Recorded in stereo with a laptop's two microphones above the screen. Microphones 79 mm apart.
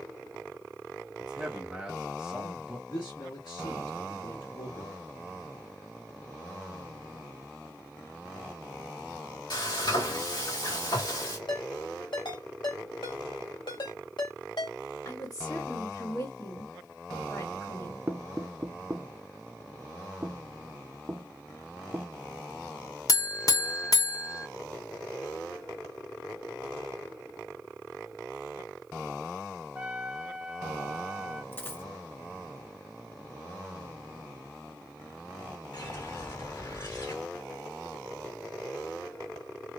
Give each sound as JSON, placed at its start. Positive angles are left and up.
{"t": 1.2, "sound": "a man speaking", "side_deg": -10, "distance_m": 1.0}
{"t": 2.9, "sound": "a man speaking", "side_deg": 75, "distance_m": 1.3}
{"t": 9.5, "sound": "frying", "side_deg": 60, "distance_m": 1.5}
{"t": 11.5, "sound": "a ringtone", "side_deg": 80, "distance_m": 1.5}
{"t": 15.1, "sound": "a woman speaking", "side_deg": 50, "distance_m": 1.7}
{"t": 18.1, "sound": "knocking", "side_deg": -30, "distance_m": 0.5}
{"t": 23.1, "sound": "a buzzer", "side_deg": 50, "distance_m": 0.7}
{"t": 29.8, "sound": "a trumpet", "side_deg": -20, "distance_m": 0.8}
{"t": 31.5, "sound": "a dropped coin", "side_deg": 25, "distance_m": 0.6}
{"t": 35.7, "sound": "a whoosh", "side_deg": 55, "distance_m": 1.6}